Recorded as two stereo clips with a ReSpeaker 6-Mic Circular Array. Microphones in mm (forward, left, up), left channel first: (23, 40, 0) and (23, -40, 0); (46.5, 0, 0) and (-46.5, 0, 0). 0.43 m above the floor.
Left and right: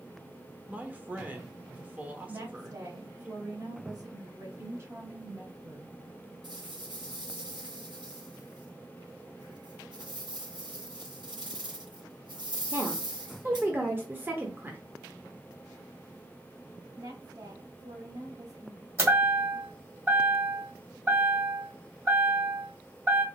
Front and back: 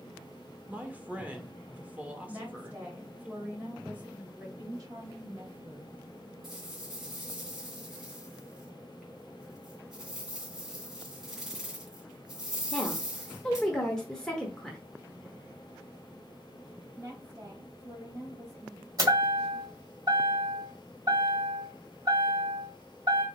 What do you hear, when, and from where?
0.7 s a man speaking: 130° right, 0.9 m
2.3 s a woman speaking: 110° right, 2.5 m
4.6 s a woman speaking: 135° right, 2.5 m
6.4 s a rattle: 95° right, 2.5 m
12.7 s a woman speaking: 75° right, 0.9 m
17.0 s a woman speaking: 120° right, 2.5 m
19.0 s a chime: 140° right, 1.6 m